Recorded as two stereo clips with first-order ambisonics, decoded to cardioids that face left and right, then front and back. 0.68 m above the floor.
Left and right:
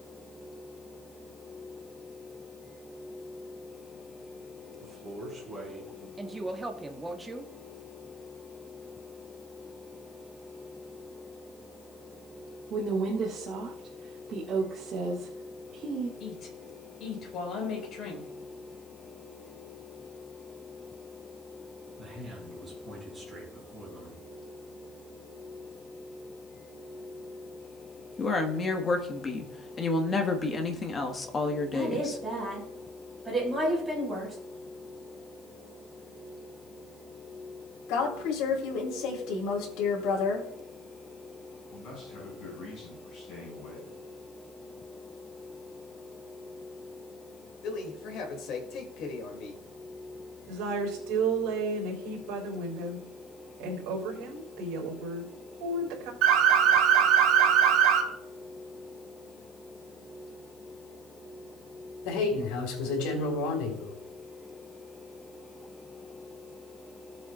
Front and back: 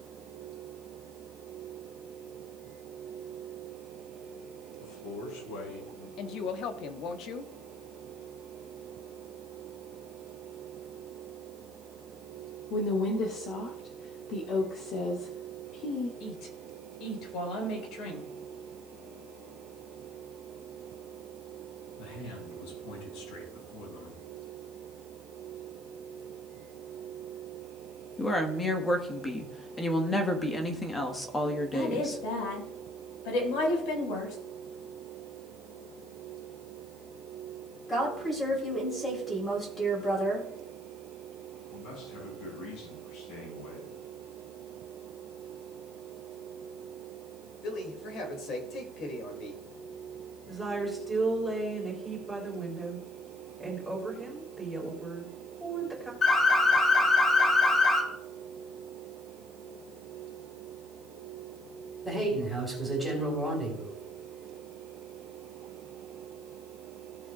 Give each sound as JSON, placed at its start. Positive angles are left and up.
{"t": 4.8, "sound": "a man speaking", "azimuth_deg": -15, "distance_m": 4.5}
{"t": 6.2, "sound": "a woman speaking", "azimuth_deg": -15, "distance_m": 0.9}
{"t": 12.7, "sound": "a woman speaking", "azimuth_deg": -40, "distance_m": 1.5}
{"t": 16.2, "sound": "a woman speaking", "azimuth_deg": 35, "distance_m": 4.0}
{"t": 22.0, "sound": "a man speaking", "azimuth_deg": -5, "distance_m": 6.0}
{"t": 28.2, "sound": "a woman speaking", "azimuth_deg": 55, "distance_m": 1.0}
{"t": 31.7, "sound": "a woman speaking", "azimuth_deg": -5, "distance_m": 6.0}
{"t": 37.9, "sound": "a woman speaking", "azimuth_deg": 75, "distance_m": 3.5}
{"t": 41.7, "sound": "a man speaking", "azimuth_deg": 40, "distance_m": 7.0}
{"t": 47.6, "sound": "a man speaking", "azimuth_deg": 50, "distance_m": 2.5}
{"t": 50.5, "sound": "a woman speaking", "azimuth_deg": -95, "distance_m": 3.5}
{"t": 56.2, "sound": "an alarm", "azimuth_deg": -65, "distance_m": 2.5}
{"t": 62.0, "sound": "a man speaking", "azimuth_deg": 90, "distance_m": 3.5}